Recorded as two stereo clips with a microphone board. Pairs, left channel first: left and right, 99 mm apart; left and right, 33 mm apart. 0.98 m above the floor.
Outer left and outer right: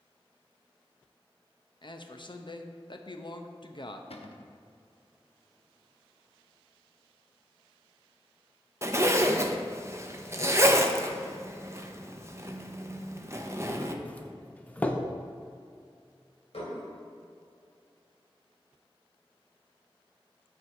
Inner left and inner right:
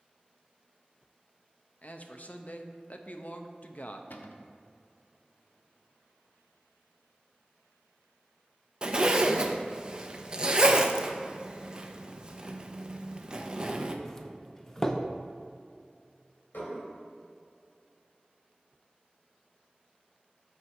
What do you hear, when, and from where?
1.8 s a man speaking: 50° left (ahead or behind), 0.7 m
4.1 s a cupboard door: 80° left, 0.8 m
8.8 s a zipper: 30° right (ahead or behind), 0.6 m
14.1 s a doorbell: 15° left (ahead or behind), 0.6 m
16.5 s dishes clattering: 85° left, 3 m